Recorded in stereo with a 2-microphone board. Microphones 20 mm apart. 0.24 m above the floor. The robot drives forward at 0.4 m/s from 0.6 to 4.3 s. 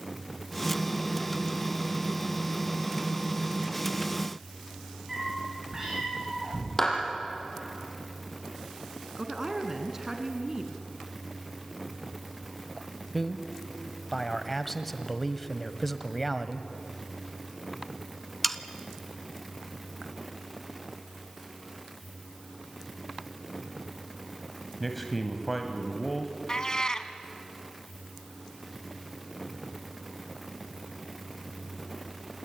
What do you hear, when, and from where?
5.1 s a cat meowing: 35° right (ahead or behind), 9.5 m
6.8 s a clap: 15° left (ahead or behind), 6 m
9.2 s a woman speaking: 20° right (ahead or behind), 2.5 m
13.1 s a man speaking: 5° left (ahead or behind), 1.2 m
18.4 s sawing: 5° left (ahead or behind), 0.8 m
24.8 s a man speaking: centre (ahead or behind), 1.5 m
26.5 s a cat meowing: 40° left (ahead or behind), 1.0 m